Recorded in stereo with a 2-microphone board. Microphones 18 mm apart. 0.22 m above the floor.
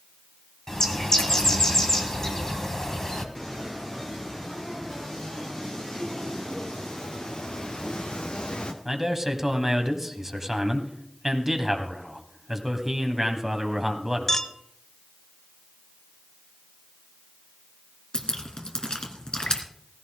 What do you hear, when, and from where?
0.7 s a bird: 35° left (ahead or behind), 1.9 m
3.4 s footsteps: 35° left (ahead or behind), 7.5 m; by 8.7 s 70° left (ahead or behind), 2 m
8.8 s a man speaking: 20° right (ahead or behind), 1.5 m
14.3 s a clink: 25° left (ahead or behind), 0.6 m
18.1 s dripping: 50° left (ahead or behind), 1.9 m